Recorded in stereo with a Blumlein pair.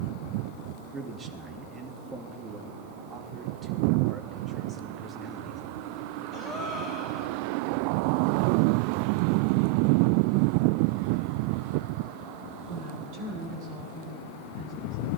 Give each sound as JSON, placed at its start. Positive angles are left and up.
{"t": 0.9, "sound": "a man speaking", "azimuth_deg": -15, "distance_m": 2.5}
{"t": 6.3, "sound": "a gasp", "azimuth_deg": 20, "distance_m": 3.0}
{"t": 12.7, "sound": "a woman speaking", "azimuth_deg": -40, "distance_m": 7.5}